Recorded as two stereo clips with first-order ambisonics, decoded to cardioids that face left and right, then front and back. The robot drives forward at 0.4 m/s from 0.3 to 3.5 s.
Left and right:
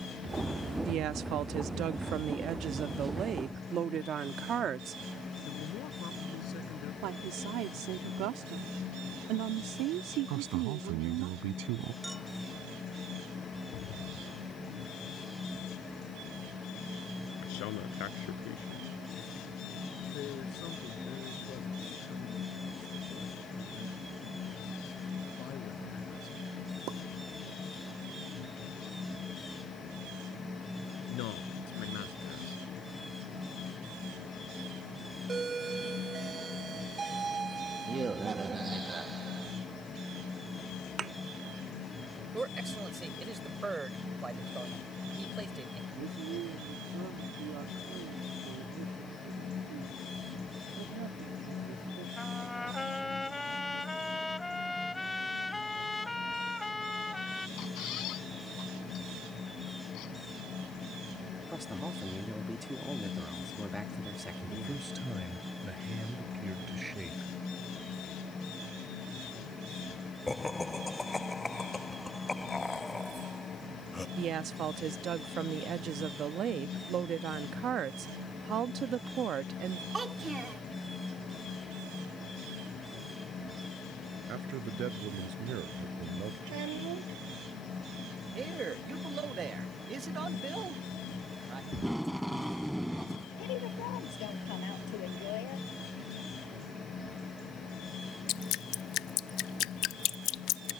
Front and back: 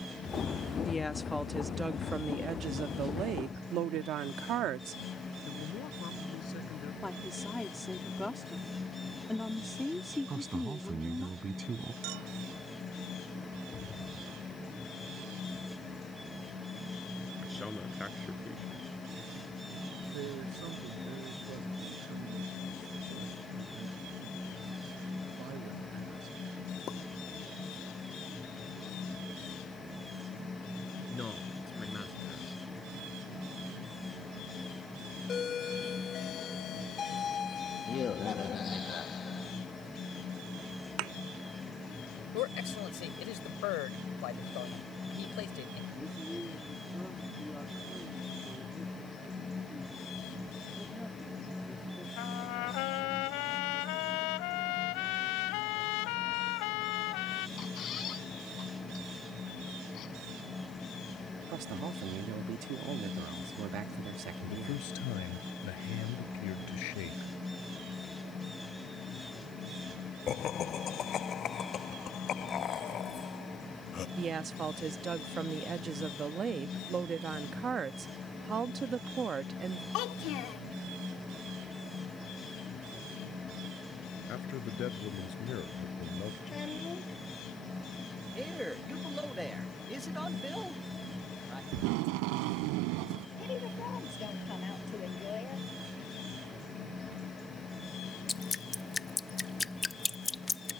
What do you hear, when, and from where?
0.8 s a woman speaking: 65° right; by 5.0 s 145° right
5.5 s a man speaking: 45° left
7.0 s a woman speaking: 85° right
10.3 s a man speaking: 110° right
12.0 s a clink: straight behind
13.7 s an explosion: 65° left
17.4 s a man speaking: 85° left
20.1 s a man speaking: 140° left
26.9 s a pop: 55° right
31.1 s a man speaking: 75° left
35.3 s a doorbell: 35° right
41.0 s a thud: 155° right
42.3 s a man speaking: 10° right
45.9 s a man speaking: 90° right
52.2 s a trumpet: 10° left
57.6 s a squeak: 55° left
61.5 s a man speaking: 175° left
64.4 s a man speaking: 5° right
70.3 s laughter: 20° left
74.2 s a woman speaking: 130° right
79.9 s a child speaking: 15° right
84.3 s a man speaking: 45° right
86.4 s a child speaking: 70° right
88.3 s a man speaking: 95° right
91.7 s tape being pulled: straight behind
93.4 s a woman speaking: 65° left
98.3 s dripping: 75° left